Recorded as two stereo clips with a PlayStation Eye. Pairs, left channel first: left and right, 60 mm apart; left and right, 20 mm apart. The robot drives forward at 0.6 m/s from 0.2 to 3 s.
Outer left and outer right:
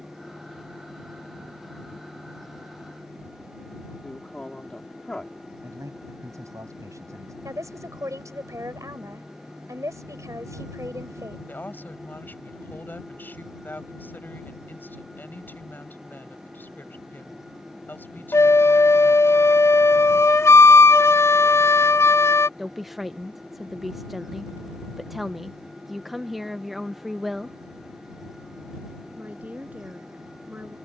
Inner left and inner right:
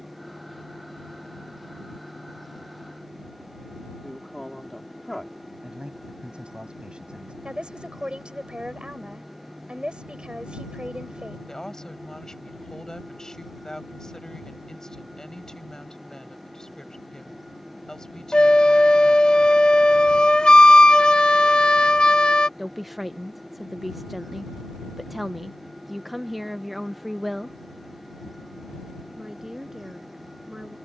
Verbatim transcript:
We will call on Doctor Prague. I'd like the proof of qualification, then. Now this was according to the prayer of Alma, and this because he prayed in faith. They also admonished me to hold up and shoot without considering an instant any two mounted men of the description given, else we too... Don't be frightened, said the beast gently, but tell me, do you come here of your own free will? My dear Derek, my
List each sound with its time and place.
4.0 s a woman speaking: 15° left (ahead or behind)
5.6 s a man speaking: 70° right (ahead or behind)
7.4 s a woman speaking: 70° right (ahead or behind)
11.5 s a woman speaking: 35° left (ahead or behind)
18.3 s a flute: 55° left (ahead or behind)
22.6 s a woman speaking: 5° right (ahead or behind)
29.2 s a woman speaking: 30° right (ahead or behind)